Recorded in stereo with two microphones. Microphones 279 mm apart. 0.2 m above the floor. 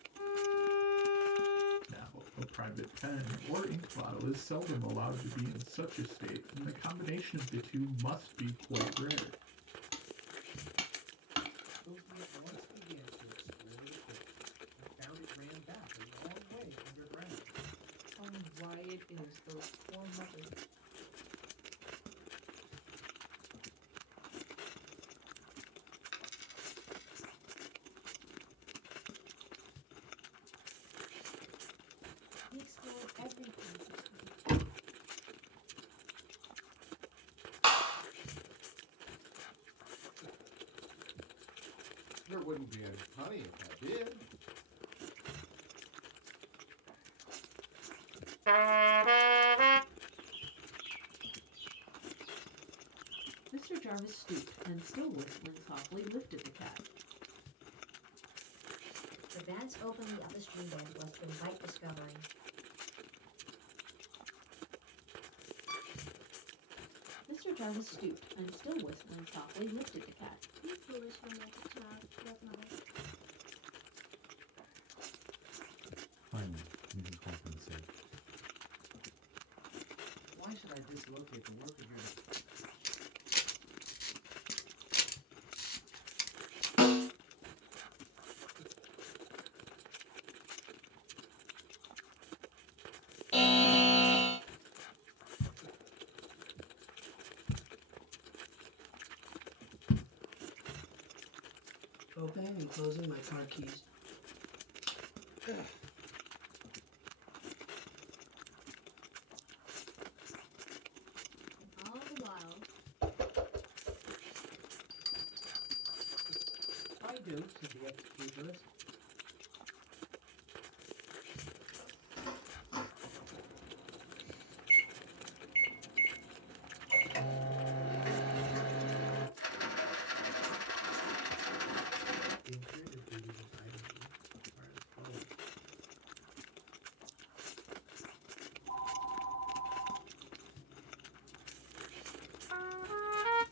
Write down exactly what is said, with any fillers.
Now, a private pen or ink bottle is seldom allowed to be in such a state, and the combination of the two must be quite rare. Both once began to explore the pit, and found it ran back a long way underground. Oh, why it is those poor mothers. He explored everything. There wouldn't be any honey if I did. Mister Jarvis stooped and, still whistling softly, lifted the cat. To advance openly up the streambed was to invite discovery. Mister Jarvis stooped and, still whistling softly, lifted the cat. You foolish, romantic child, wrote Mother. Finally, Missus Hawkins said, "Why should I dislocate the work of your..." Opening and closing my car keys. Ugh. And all the while... I do, said the ex-pugilist. The imperative duties of item rules are as follows.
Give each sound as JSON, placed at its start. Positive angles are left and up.
{"t": 0.2, "sound": "a violin", "side_deg": 70, "distance_m": 0.5}
{"t": 1.9, "sound": "a man speaking", "side_deg": -20, "distance_m": 2.5}
{"t": 8.7, "sound": "crushing", "side_deg": -20, "distance_m": 0.8}
{"t": 11.8, "sound": "a man speaking", "side_deg": 45, "distance_m": 2.5}
{"t": 18.1, "sound": "a woman speaking", "side_deg": 20, "distance_m": 1.2}
{"t": 26.1, "sound": "a dropped coin", "side_deg": 35, "distance_m": 0.6}
{"t": 32.5, "sound": "a woman speaking", "side_deg": 40, "distance_m": 2.5}
{"t": 34.5, "sound": "a door slam", "side_deg": -25, "distance_m": 0.9}
{"t": 37.6, "sound": "a clap", "side_deg": -20, "distance_m": 1.2}
{"t": 42.3, "sound": "a man speaking", "side_deg": 20, "distance_m": 1.4}
{"t": 48.5, "sound": "a trumpet", "side_deg": -30, "distance_m": 0.6}
{"t": 49.9, "sound": "a bird", "side_deg": 60, "distance_m": 2.5}
{"t": 53.5, "sound": "a woman speaking", "side_deg": 30, "distance_m": 1.1}
{"t": 59.3, "sound": "a woman speaking", "side_deg": 45, "distance_m": 2.5}
{"t": 65.7, "sound": "a violin", "side_deg": 25, "distance_m": 0.8}
{"t": 67.3, "sound": "a woman speaking", "side_deg": 20, "distance_m": 1.0}
{"t": 70.6, "sound": "a woman speaking", "side_deg": 55, "distance_m": 1.8}
{"t": 76.3, "sound": "a man speaking", "side_deg": -25, "distance_m": 1.1}
{"t": 80.3, "sound": "a man speaking", "side_deg": 35, "distance_m": 1.2}
{"t": 82.3, "sound": "a camera shutter", "side_deg": 30, "distance_m": 0.6}
{"t": 86.8, "sound": "a snare drum", "side_deg": 55, "distance_m": 1.3}
{"t": 93.3, "sound": "a buzzer", "side_deg": 20, "distance_m": 1.2}
{"t": 95.4, "sound": "a thud", "side_deg": 85, "distance_m": 1.2}
{"t": 102.2, "sound": "keys jangling", "side_deg": 65, "distance_m": 1.7}
{"t": 105.5, "sound": "a gasp", "side_deg": 35, "distance_m": 0.6}
{"t": 111.6, "sound": "a woman speaking", "side_deg": 40, "distance_m": 2.5}
{"t": 113.0, "sound": "a whoosh", "side_deg": -55, "distance_m": 0.5}
{"t": 114.9, "sound": "a bell", "side_deg": 45, "distance_m": 3.0}
{"t": 117.0, "sound": "a man speaking", "side_deg": -25, "distance_m": 1.3}
{"t": 121.7, "sound": "a squeak", "side_deg": 15, "distance_m": 0.9}
{"t": 123.0, "sound": "a microwave", "side_deg": 35, "distance_m": 3.0}
{"t": 129.4, "sound": "a rattle", "side_deg": 50, "distance_m": 0.8}
{"t": 132.5, "sound": "a man speaking", "side_deg": 40, "distance_m": 3.0}
{"t": 138.5, "sound": "a phone ringing", "side_deg": 35, "distance_m": 2.5}
{"t": 142.5, "sound": "a trumpet", "side_deg": -15, "distance_m": 0.8}